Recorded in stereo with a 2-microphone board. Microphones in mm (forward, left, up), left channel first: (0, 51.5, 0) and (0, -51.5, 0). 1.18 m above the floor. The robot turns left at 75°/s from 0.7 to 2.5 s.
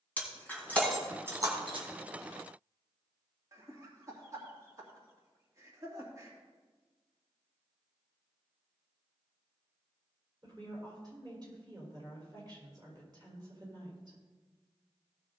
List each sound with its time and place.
0.2 s breaking glass: 15° left (ahead or behind), 2.5 m; by 1.9 s 65° right (ahead or behind), 2.5 m
3.5 s laughter: 30° right (ahead or behind), 2.5 m
10.4 s a woman speaking: 45° right (ahead or behind), 4.5 m